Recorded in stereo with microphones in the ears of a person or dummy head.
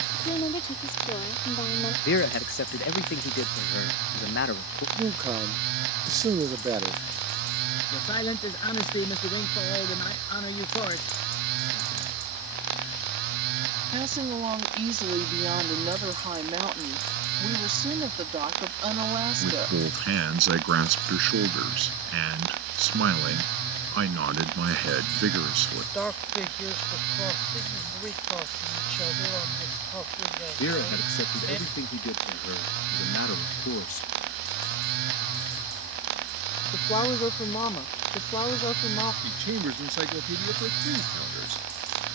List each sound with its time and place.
0.1 s a woman speaking: 20° left (ahead or behind)
2.0 s a man speaking: 55° left (ahead or behind)
5.0 s a man speaking: 20° right (ahead or behind)
7.9 s a man speaking: 20° left (ahead or behind)
13.9 s a woman speaking: 30° right (ahead or behind)
19.4 s a man speaking: 80° right
25.9 s a man speaking: 5° left (ahead or behind)
30.6 s a man speaking: 75° left (ahead or behind)
36.7 s a woman speaking: 30° left (ahead or behind)
39.2 s a man speaking: 90° right